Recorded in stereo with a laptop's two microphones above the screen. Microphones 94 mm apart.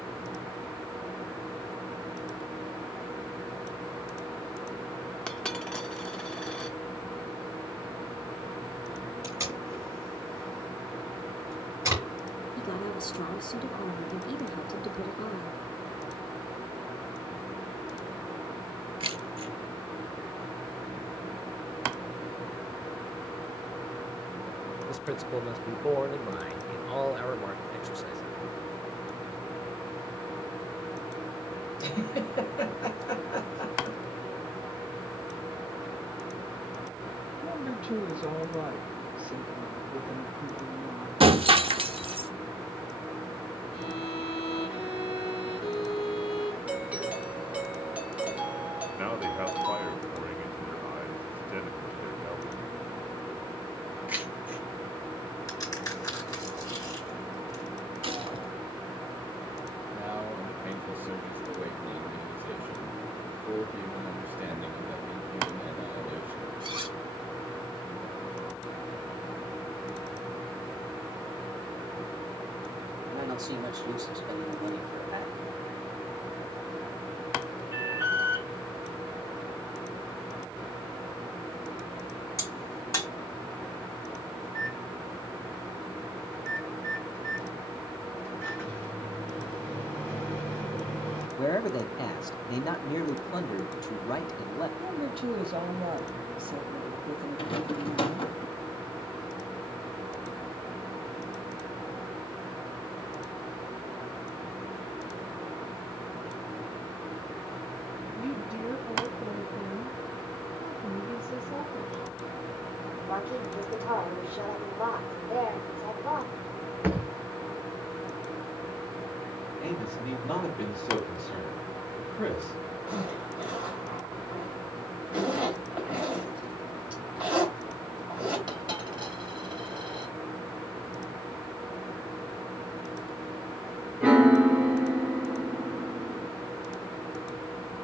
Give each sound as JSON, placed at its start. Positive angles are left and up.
{"t": 5.3, "sound": "a dropped coin", "side_deg": 10, "distance_m": 0.8}
{"t": 9.2, "sound": "tape being pulled", "side_deg": -30, "distance_m": 3.5}
{"t": 12.6, "sound": "a woman speaking", "side_deg": 60, "distance_m": 1.6}
{"t": 19.0, "sound": "keys jangling", "side_deg": -70, "distance_m": 0.8}
{"t": 24.9, "sound": "a man speaking", "side_deg": 0, "distance_m": 0.6}
{"t": 31.8, "sound": "a giggle", "side_deg": 50, "distance_m": 2.0}
{"t": 37.4, "sound": "a woman speaking", "side_deg": -10, "distance_m": 1.2}
{"t": 41.2, "sound": "breaking glass", "side_deg": -75, "distance_m": 0.6}
{"t": 43.7, "sound": "a violin", "side_deg": 85, "distance_m": 1.5}
{"t": 46.7, "sound": "a doorbell", "side_deg": -15, "distance_m": 1.5}
{"t": 49.0, "sound": "a man speaking", "side_deg": -20, "distance_m": 0.6}
{"t": 54.1, "sound": "keys jangling", "side_deg": -15, "distance_m": 1.8}
{"t": 55.5, "sound": "a crack", "side_deg": 35, "distance_m": 3.0}
{"t": 58.0, "sound": "a gunshot", "side_deg": -75, "distance_m": 1.5}
{"t": 59.9, "sound": "a man speaking", "side_deg": -20, "distance_m": 1.4}
{"t": 66.6, "sound": "cutlery clinking", "side_deg": -60, "distance_m": 1.1}
{"t": 73.1, "sound": "a man speaking", "side_deg": -50, "distance_m": 2.0}
{"t": 77.7, "sound": "an alarm", "side_deg": -30, "distance_m": 2.5}
{"t": 82.4, "sound": "a crack", "side_deg": 35, "distance_m": 2.5}
{"t": 84.4, "sound": "a microwave", "side_deg": 25, "distance_m": 2.5}
{"t": 91.4, "sound": "a man speaking", "side_deg": 45, "distance_m": 0.8}
{"t": 94.8, "sound": "a woman speaking", "side_deg": -65, "distance_m": 1.1}
{"t": 97.4, "sound": "a rattle", "side_deg": 70, "distance_m": 0.8}
{"t": 108.2, "sound": "a woman speaking", "side_deg": -10, "distance_m": 1.5}
{"t": 113.0, "sound": "a woman speaking", "side_deg": -20, "distance_m": 3.0}
{"t": 116.8, "sound": "a thud", "side_deg": -20, "distance_m": 1.3}
{"t": 119.6, "sound": "a man speaking", "side_deg": 25, "distance_m": 3.0}
{"t": 122.9, "sound": "a zipper", "side_deg": -15, "distance_m": 3.0}
{"t": 128.5, "sound": "a dropped coin", "side_deg": -55, "distance_m": 3.0}
{"t": 134.0, "sound": "a piano", "side_deg": -10, "distance_m": 1.1}